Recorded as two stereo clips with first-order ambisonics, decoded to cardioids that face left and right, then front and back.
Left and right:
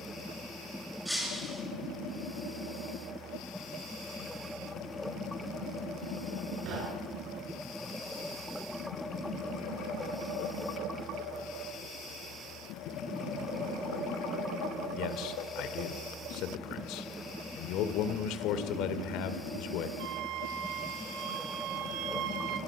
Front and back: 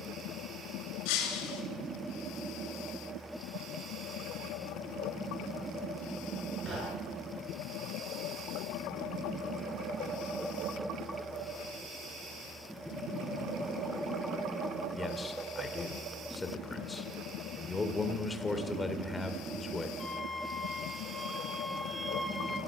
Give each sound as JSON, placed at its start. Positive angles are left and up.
{"t": 1.1, "sound": "breaking glass", "azimuth_deg": -5, "distance_m": 5.0}
{"t": 6.7, "sound": "knocking", "azimuth_deg": -125, "distance_m": 7.5}
{"t": 14.9, "sound": "a man speaking", "azimuth_deg": 80, "distance_m": 1.9}
{"t": 20.0, "sound": "a flute", "azimuth_deg": -90, "distance_m": 1.6}